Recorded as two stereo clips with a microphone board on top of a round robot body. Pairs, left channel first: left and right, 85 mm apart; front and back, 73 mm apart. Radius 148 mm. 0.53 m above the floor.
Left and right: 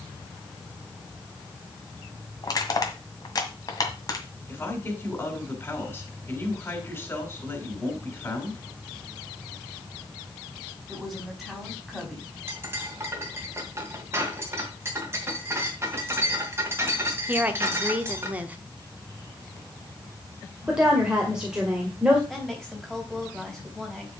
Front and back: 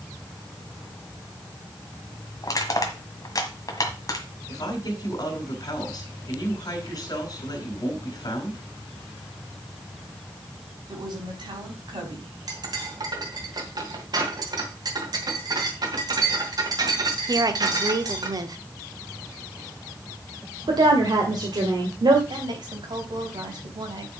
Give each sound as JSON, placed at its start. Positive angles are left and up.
{"t": 2.4, "sound": "crushing", "azimuth_deg": 40, "distance_m": 1.7}
{"t": 4.5, "sound": "a woman speaking", "azimuth_deg": 20, "distance_m": 3.5}
{"t": 10.9, "sound": "a woman speaking", "azimuth_deg": 180, "distance_m": 4.5}
{"t": 12.5, "sound": "cutlery clinking", "azimuth_deg": -150, "distance_m": 2.5}
{"t": 17.3, "sound": "a woman speaking", "azimuth_deg": -160, "distance_m": 1.6}
{"t": 20.7, "sound": "a woman speaking", "azimuth_deg": -170, "distance_m": 2.0}
{"t": 22.3, "sound": "a woman speaking", "azimuth_deg": 175, "distance_m": 4.0}